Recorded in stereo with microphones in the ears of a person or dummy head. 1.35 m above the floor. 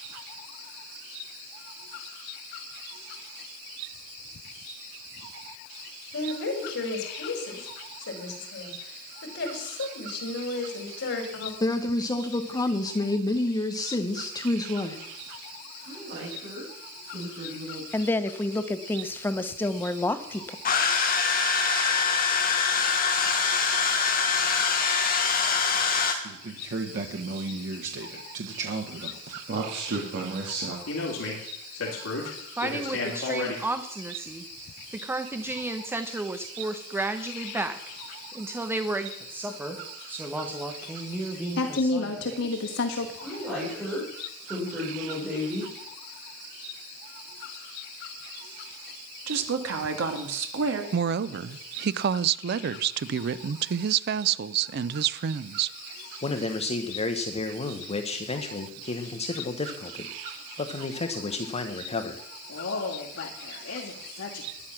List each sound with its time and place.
6.1 s a woman speaking: 85° left, 4.5 m
11.6 s a woman speaking: 25° left (ahead or behind), 1.3 m
15.8 s a woman speaking: 55° right (ahead or behind), 9 m
17.9 s a woman speaking: 10° left (ahead or behind), 0.9 m
20.6 s a hair dryer: 50° left (ahead or behind), 1.5 m
26.2 s a man speaking: 70° right (ahead or behind), 1.5 m
29.5 s a man speaking: 55° right (ahead or behind), 2 m
30.9 s a man speaking: 85° left, 3 m
32.6 s a woman speaking: 10° right (ahead or behind), 0.8 m
39.2 s a man speaking: centre (ahead or behind), 1.7 m
41.6 s a woman speaking: 70° left (ahead or behind), 1.6 m
43.2 s a woman speaking: centre (ahead or behind), 5 m
49.3 s a woman speaking: 70° right (ahead or behind), 2 m
50.9 s a woman speaking: 65° right (ahead or behind), 0.7 m
56.2 s a man speaking: 40° left (ahead or behind), 1.2 m
62.5 s a woman speaking: 85° left, 3 m